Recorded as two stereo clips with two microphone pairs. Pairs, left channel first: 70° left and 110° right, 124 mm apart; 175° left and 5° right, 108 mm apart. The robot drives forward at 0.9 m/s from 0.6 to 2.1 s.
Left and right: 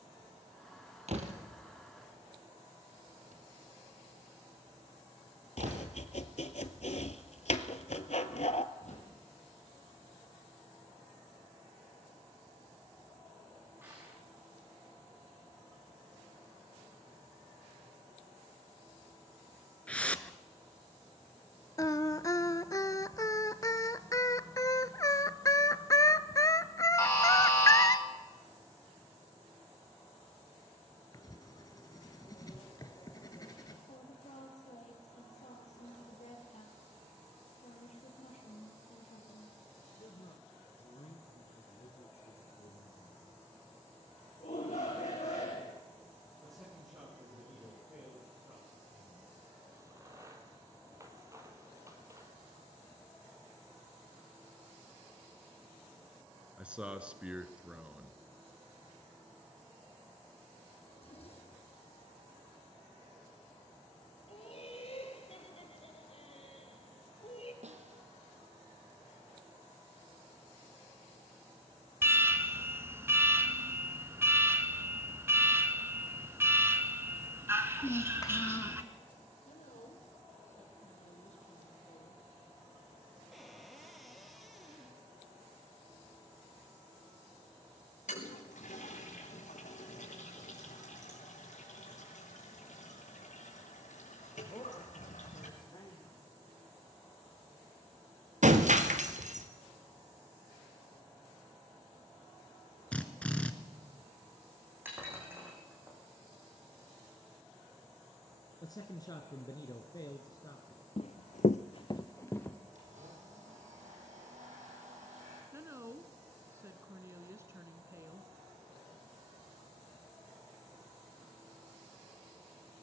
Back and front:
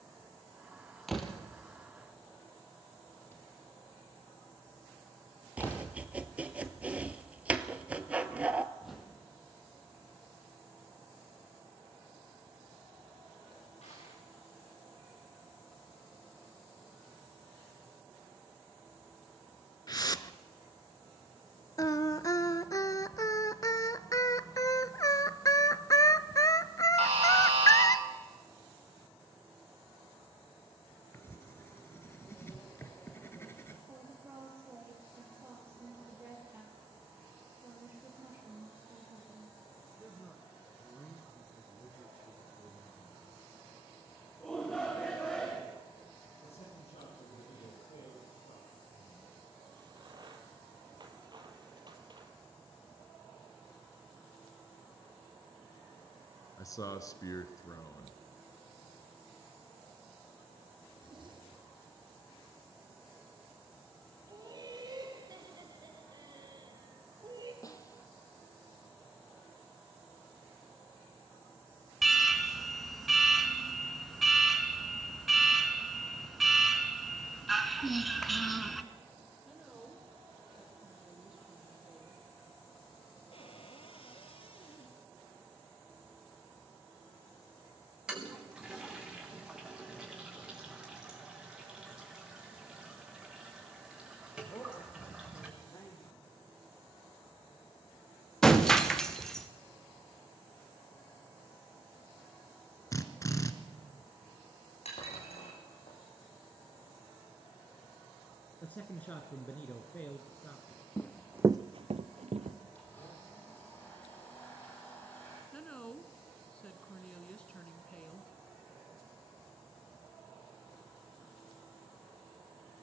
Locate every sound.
1.1 s a door slam: 95° right, 2.5 m; by 5.9 s 115° right, 3 m
5.6 s chopping: 75° left, 1.0 m
8.8 s a whoosh: 85° left, 3.5 m
13.8 s crushing: 175° right, 9.5 m
19.9 s a whoosh: 150° left, 0.7 m
21.8 s singing: 130° left, 0.6 m
27.0 s a buzzer: straight ahead, 5.5 m
31.1 s writing: 120° left, 1.7 m
33.9 s a woman speaking: 65° left, 3.5 m
39.9 s a man speaking: 100° left, 6.5 m
44.4 s a shout: 90° left, 7 m
46.4 s a man speaking: 170° right, 8 m
49.7 s a crack: 45° right, 2 m
56.6 s a man speaking: straight behind, 1.3 m
60.9 s a zipper: 35° left, 4.5 m
64.3 s laughter: 40° left, 3.5 m
67.6 s a snare drum: 125° right, 2 m
72.0 s an alarm: 90° right, 1.3 m
77.8 s a child speaking: 90° left, 1.1 m
79.5 s a woman speaking: 85° left, 5 m
83.3 s a cupboard door: 160° left, 1.8 m
88.1 s a toilet flushing: 80° left, 5 m
94.5 s a woman speaking: 125° left, 4.5 m
98.4 s breaking glass: 100° right, 2.5 m
102.9 s a drill: 145° left, 1.3 m
104.8 s dishes clattering: straight behind, 5 m
108.6 s a man speaking: 110° left, 1.4 m
111.0 s running footsteps: 110° left, 0.6 m; by 112.6 s 5° right, 1.2 m
112.8 s a blender: 110° right, 5 m
115.5 s a woman speaking: 120° right, 1.1 m